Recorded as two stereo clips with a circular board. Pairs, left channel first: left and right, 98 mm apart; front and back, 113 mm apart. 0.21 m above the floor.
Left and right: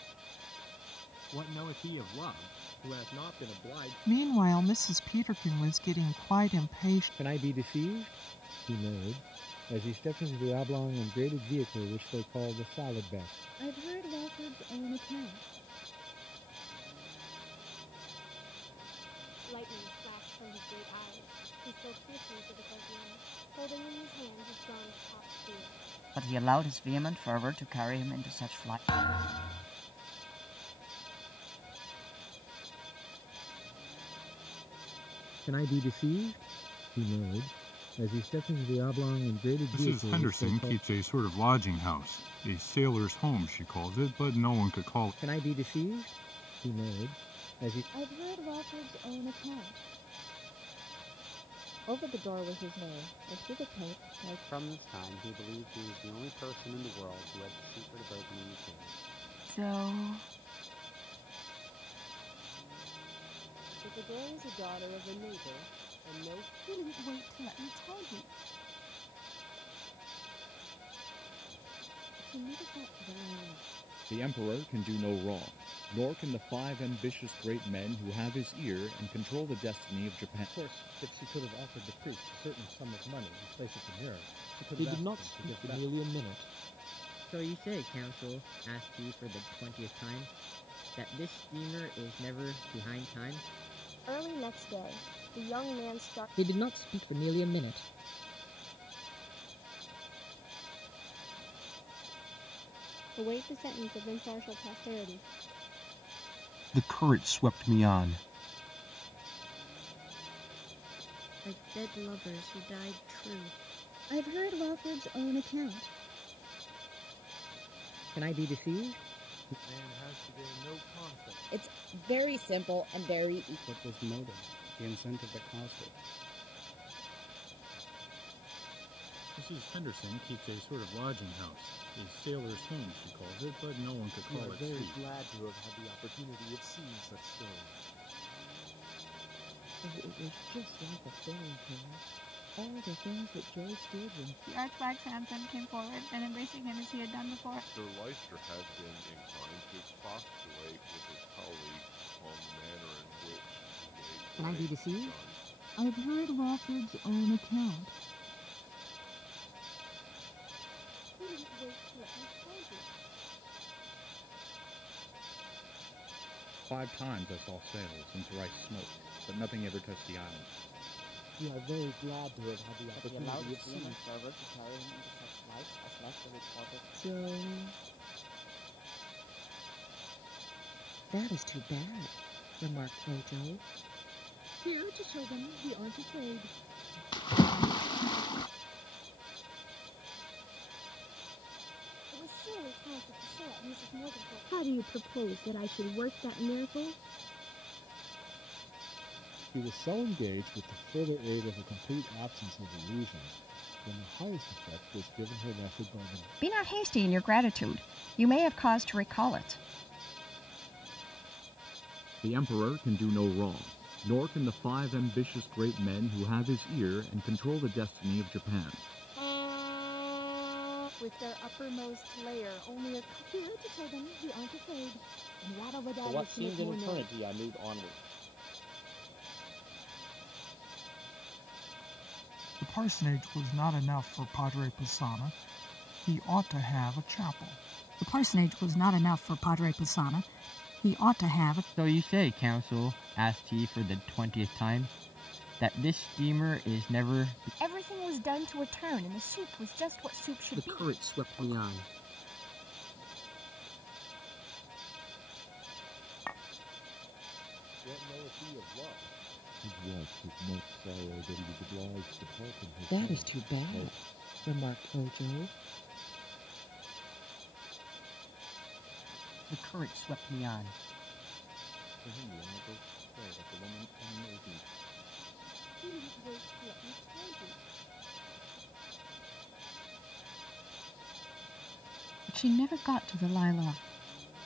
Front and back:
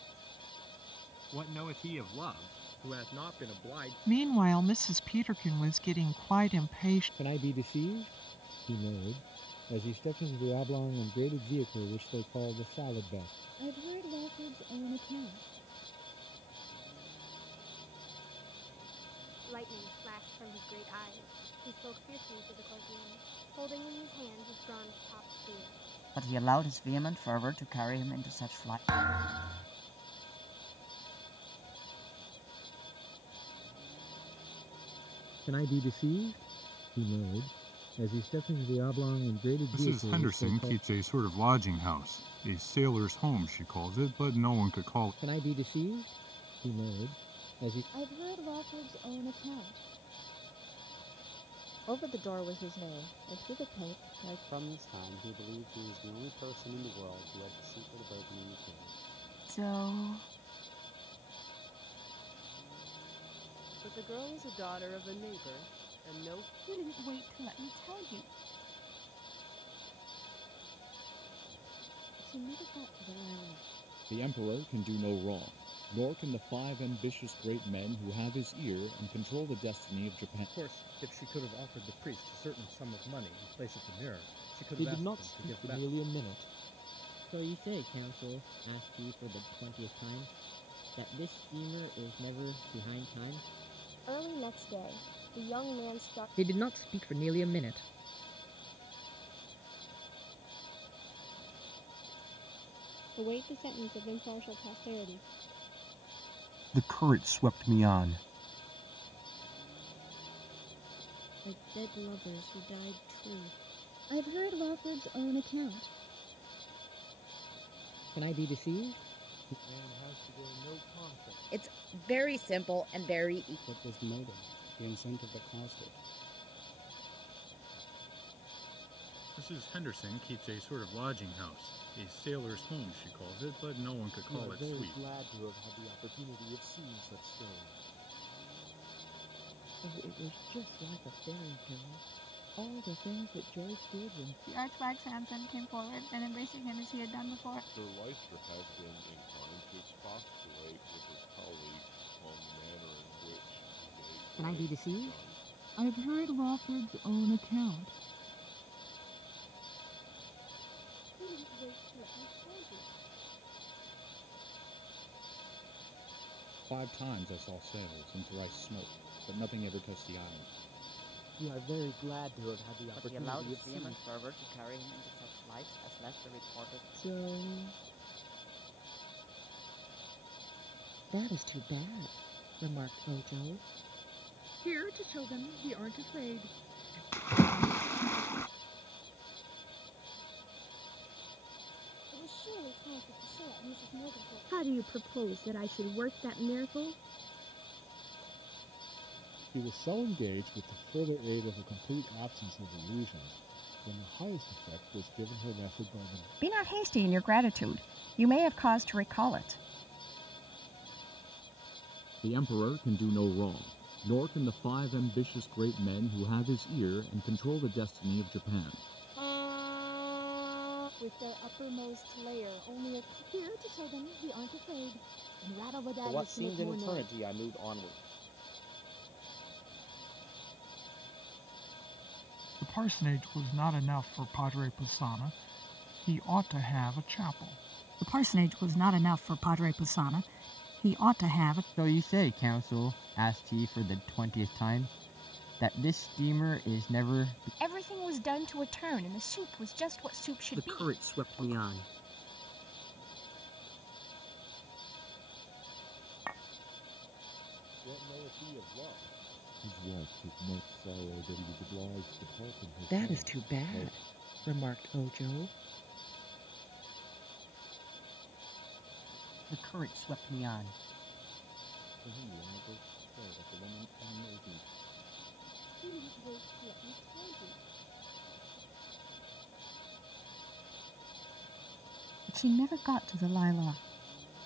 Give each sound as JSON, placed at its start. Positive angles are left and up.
{"t": 1.3, "sound": "a man speaking", "azimuth_deg": 80}
{"t": 4.1, "sound": "a woman speaking", "azimuth_deg": 75}
{"t": 7.2, "sound": "a man speaking", "azimuth_deg": -15}
{"t": 13.6, "sound": "a woman speaking", "azimuth_deg": 160}
{"t": 19.5, "sound": "a woman speaking", "azimuth_deg": 110}
{"t": 26.2, "sound": "a man speaking", "azimuth_deg": -25}
{"t": 28.9, "sound": "a thud", "azimuth_deg": 125}
{"t": 35.5, "sound": "a man speaking", "azimuth_deg": 45}
{"t": 39.7, "sound": "a man speaking", "azimuth_deg": 135}
{"t": 45.2, "sound": "a man speaking", "azimuth_deg": 150}
{"t": 47.9, "sound": "a woman speaking", "azimuth_deg": -130}
{"t": 51.9, "sound": "a woman speaking", "azimuth_deg": -60}
{"t": 54.5, "sound": "a man speaking", "azimuth_deg": 165}
{"t": 59.5, "sound": "a woman speaking", "azimuth_deg": -30}
{"t": 63.8, "sound": "a woman speaking", "azimuth_deg": -90}
{"t": 66.7, "sound": "a woman speaking", "azimuth_deg": 115}
{"t": 72.2, "sound": "a woman speaking", "azimuth_deg": -65}
{"t": 74.1, "sound": "a man speaking", "azimuth_deg": -170}
{"t": 80.6, "sound": "a man speaking", "azimuth_deg": -120}
{"t": 84.8, "sound": "a man speaking", "azimuth_deg": -50}
{"t": 87.3, "sound": "a man speaking", "azimuth_deg": 170}
{"t": 94.1, "sound": "a woman speaking", "azimuth_deg": 35}
{"t": 96.4, "sound": "a man speaking", "azimuth_deg": 75}
{"t": 103.2, "sound": "a woman speaking", "azimuth_deg": 30}
{"t": 106.7, "sound": "a man speaking", "azimuth_deg": -175}
{"t": 111.5, "sound": "a woman speaking", "azimuth_deg": 5}
{"t": 114.1, "sound": "a woman speaking", "azimuth_deg": -140}
{"t": 118.2, "sound": "a man speaking", "azimuth_deg": -20}
{"t": 119.7, "sound": "a man speaking", "azimuth_deg": 30}
{"t": 121.5, "sound": "a woman speaking", "azimuth_deg": -95}
{"t": 123.7, "sound": "a man speaking", "azimuth_deg": -15}
{"t": 129.4, "sound": "a man speaking", "azimuth_deg": -95}
{"t": 134.3, "sound": "a man speaking", "azimuth_deg": 145}
{"t": 139.8, "sound": "a woman speaking", "azimuth_deg": -75}
{"t": 144.5, "sound": "a woman speaking", "azimuth_deg": -40}
{"t": 147.7, "sound": "a man speaking", "azimuth_deg": 5}
{"t": 154.4, "sound": "a man speaking", "azimuth_deg": -50}
{"t": 155.8, "sound": "a woman speaking", "azimuth_deg": 120}
{"t": 161.2, "sound": "a woman speaking", "azimuth_deg": -10}
{"t": 166.7, "sound": "a man speaking", "azimuth_deg": -165}
{"t": 171.4, "sound": "a man speaking", "azimuth_deg": -110}
{"t": 173.0, "sound": "a man speaking", "azimuth_deg": 90}
{"t": 176.9, "sound": "a woman speaking", "azimuth_deg": -45}
{"t": 181.1, "sound": "a woman speaking", "azimuth_deg": 135}
{"t": 184.7, "sound": "a woman speaking", "azimuth_deg": -105}
{"t": 187.1, "sound": "a splash", "azimuth_deg": 65}
{"t": 192.1, "sound": "a woman speaking", "azimuth_deg": -25}
{"t": 194.5, "sound": "a woman speaking", "azimuth_deg": 115}
{"t": 199.5, "sound": "a man speaking", "azimuth_deg": -135}
{"t": 206.4, "sound": "a woman speaking", "azimuth_deg": 155}
{"t": 212.2, "sound": "a man speaking", "azimuth_deg": -20}
{"t": 219.2, "sound": "a trumpet", "azimuth_deg": 50}
{"t": 221.0, "sound": "a woman speaking", "azimuth_deg": 155}
{"t": 223.3, "sound": "a woman speaking", "azimuth_deg": 125}
{"t": 226.1, "sound": "a man speaking", "azimuth_deg": -60}
{"t": 232.6, "sound": "a man speaking", "azimuth_deg": 60}
{"t": 238.0, "sound": "a man speaking", "azimuth_deg": 125}
{"t": 241.8, "sound": "a man speaking", "azimuth_deg": -20}
{"t": 247.6, "sound": "a woman speaking", "azimuth_deg": -75}
{"t": 250.6, "sound": "a man speaking", "azimuth_deg": -115}
{"t": 256.3, "sound": "a clink", "azimuth_deg": 140}
{"t": 257.8, "sound": "a man speaking", "azimuth_deg": -150}
{"t": 259.6, "sound": "a man speaking", "azimuth_deg": -60}
{"t": 262.9, "sound": "a woman speaking", "azimuth_deg": 65}
{"t": 269.5, "sound": "a man speaking", "azimuth_deg": 45}
{"t": 272.0, "sound": "a man speaking", "azimuth_deg": 160}
{"t": 275.8, "sound": "a woman speaking", "azimuth_deg": 25}
{"t": 282.3, "sound": "a woman speaking", "azimuth_deg": 160}